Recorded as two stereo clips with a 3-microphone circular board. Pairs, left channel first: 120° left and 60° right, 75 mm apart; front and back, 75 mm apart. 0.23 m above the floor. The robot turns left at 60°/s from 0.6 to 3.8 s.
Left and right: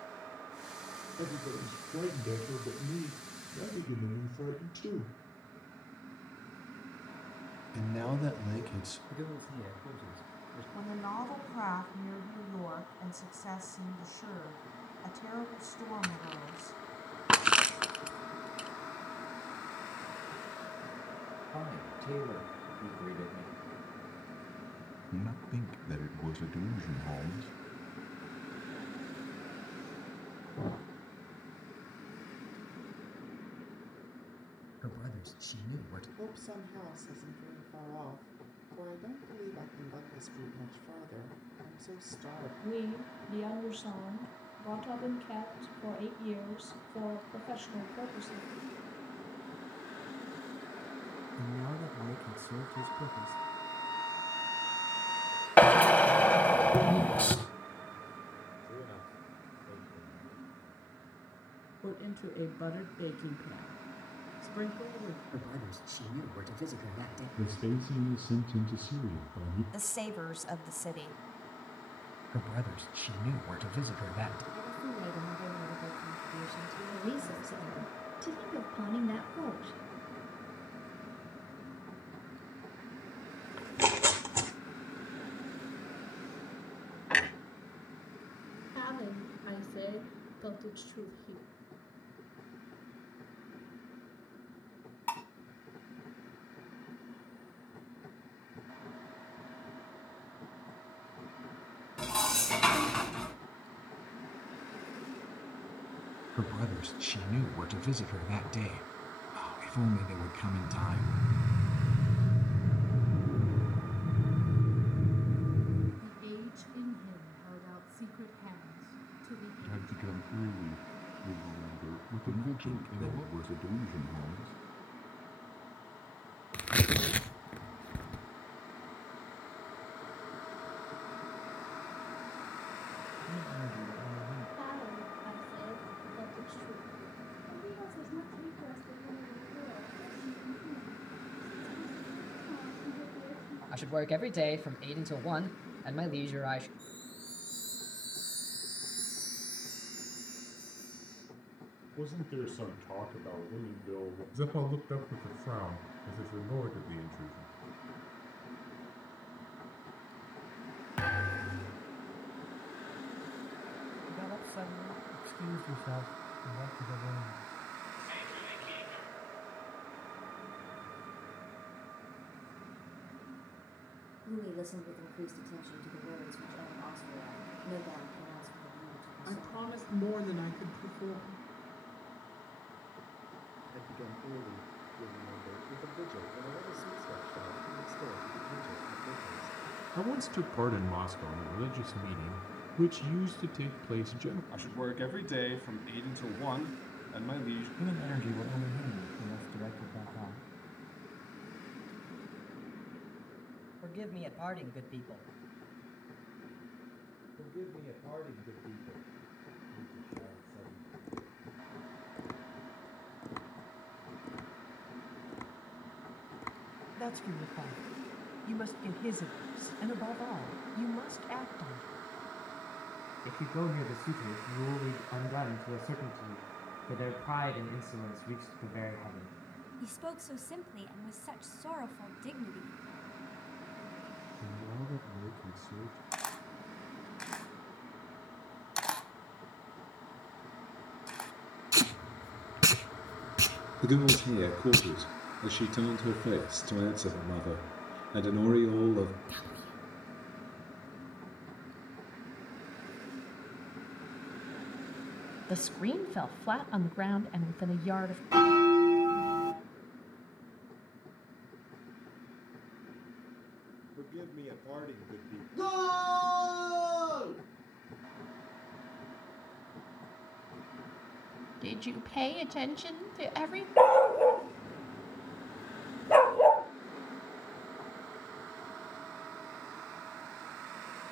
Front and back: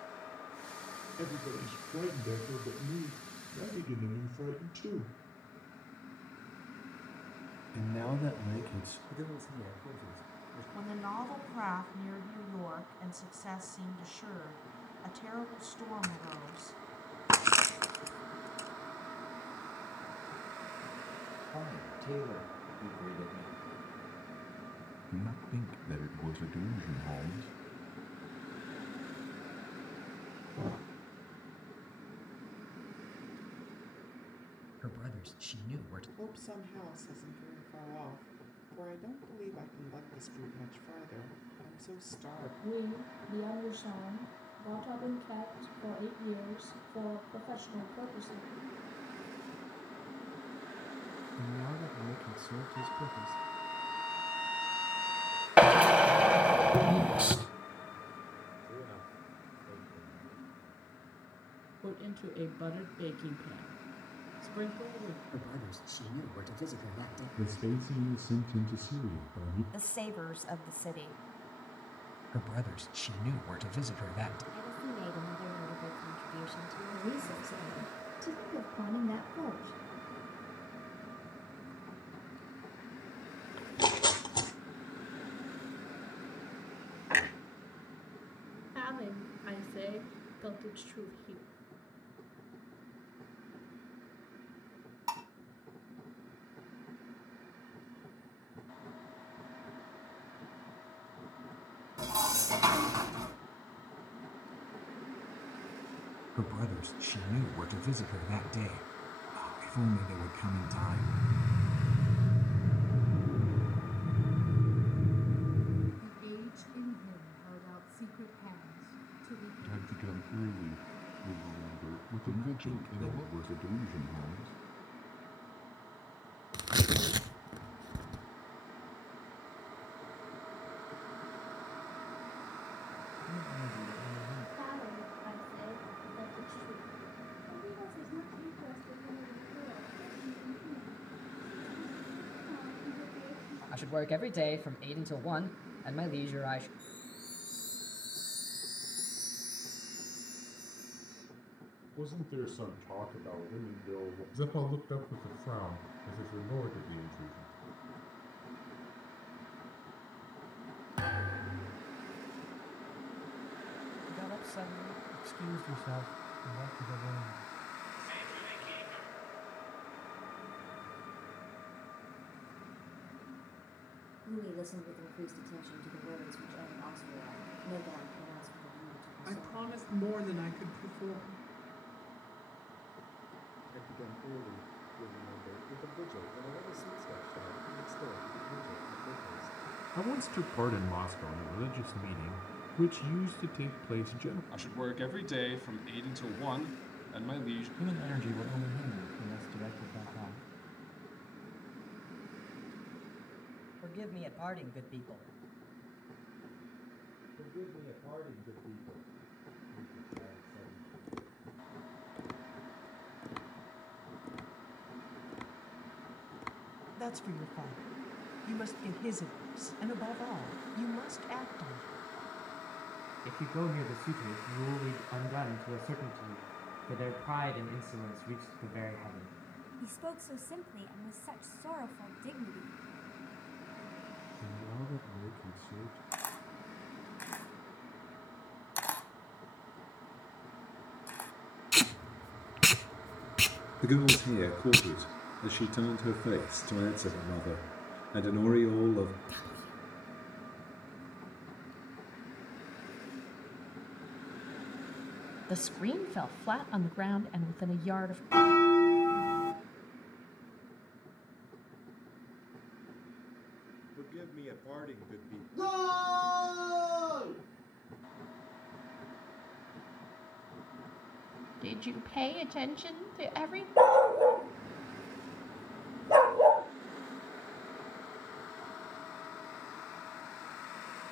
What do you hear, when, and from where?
1.2 s a man speaking: 60° right, 5 m; by 5.1 s 145° left, 5 m
7.7 s a man speaking: 30° left, 1.7 m
9.1 s a man speaking: 130° right, 3 m
10.8 s a woman speaking: 95° left, 2 m
16.0 s crushing: 135° right, 0.8 m
21.5 s a man speaking: 120° right, 8 m
25.1 s a man speaking: 175° left, 1.0 m
30.6 s a thud: 150° left, 3 m
34.8 s a man speaking: 105° left, 2.5 m
36.2 s a woman speaking: 85° right, 4 m
42.6 s a woman speaking: 155° right, 5.5 m
51.4 s a man speaking: 110° right, 1.8 m
52.8 s a trumpet: 115° left, 2.5 m
55.6 s a drill: 140° left, 1.7 m
58.6 s a man speaking: 145° left, 7 m
61.8 s a woman speaking: 165° left, 3 m
65.3 s a man speaking: 30° right, 3 m
67.4 s a man speaking: 125° right, 2.5 m
69.7 s a woman speaking: 35° left, 1.1 m
72.3 s a man speaking: 80° right, 1.0 m
74.5 s a woman speaking: 90° right, 3 m
76.9 s a woman speaking: 140° right, 3.5 m
83.6 s tearing paper: 5° right, 2.0 m
87.1 s a clunk: 175° right, 1.6 m
88.8 s a woman speaking: 115° left, 2.5 m
95.1 s dishes clattering: 175° left, 1.4 m
102.0 s dishes clattering: 160° right, 1.5 m
106.3 s a man speaking: 140° right, 1.9 m
110.6 s breathing: 120° left, 3 m
116.0 s a woman speaking: 35° right, 3 m
119.6 s a man speaking: 115° right, 1.1 m
122.3 s a man speaking: 115° right, 1.9 m
126.5 s tearing paper: 170° right, 0.7 m
133.3 s a man speaking: 5° left, 1.1 m
134.6 s a woman speaking: 145° right, 9 m
137.5 s a woman speaking: 175° right, 7.5 m
143.7 s a man speaking: 5° left, 1.0 m
146.8 s a chime: 165° right, 9.5 m
152.0 s a man speaking: 175° right, 7 m
154.3 s a man speaking: 10° right, 2.5 m
161.0 s a thud: 170° right, 1.9 m
164.1 s a man speaking: 85° right, 1.3 m
168.0 s whispering: 120° right, 4.5 m
174.3 s a woman speaking: 120° right, 9.5 m
179.2 s a woman speaking: 130° left, 3.5 m
183.7 s a man speaking: 40° right, 3 m
189.9 s a man speaking: 55° right, 2 m
194.5 s a man speaking: 95° left, 1.8 m
197.8 s a man speaking: 110° left, 1.3 m
203.8 s a man speaking: 55° left, 1.4 m
207.4 s a man speaking: 155° right, 3.5 m
210.1 s tapping: 85° left, 1.2 m
217.0 s a woman speaking: 115° left, 1.3 m
223.2 s a man speaking: 145° left, 1.8 m
229.8 s a woman speaking: 145° right, 1.2 m
234.4 s a man speaking: 55° right, 1.5 m
236.1 s a camera shutter: 45° left, 0.7 m
241.7 s tape being pulled: 90° right, 0.8 m
243.8 s a man speaking: 60° right, 3 m
249.3 s whispering: 125° right, 2.5 m
255.5 s a woman speaking: 65° left, 1.1 m
258.3 s a bell: 45° right, 1.4 m
264.0 s a man speaking: 80° right, 3.5 m
265.6 s a shout: 155° right, 9.5 m
271.6 s a woman speaking: 145° right, 1.0 m
273.8 s a dog barking: 170° right, 2 m